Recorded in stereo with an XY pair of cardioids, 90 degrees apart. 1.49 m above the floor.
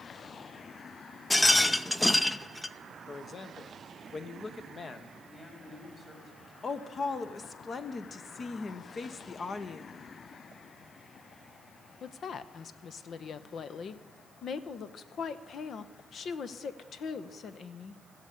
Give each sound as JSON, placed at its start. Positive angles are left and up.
{"t": 1.3, "sound": "a rattle", "azimuth_deg": 15, "distance_m": 0.5}
{"t": 3.1, "sound": "a man speaking", "azimuth_deg": 45, "distance_m": 1.0}
{"t": 5.2, "sound": "a man speaking", "azimuth_deg": 35, "distance_m": 4.0}
{"t": 6.6, "sound": "a woman speaking", "azimuth_deg": 45, "distance_m": 1.0}
{"t": 12.0, "sound": "a woman speaking", "azimuth_deg": 65, "distance_m": 0.7}
{"t": 14.4, "sound": "a woman speaking", "azimuth_deg": 65, "distance_m": 0.8}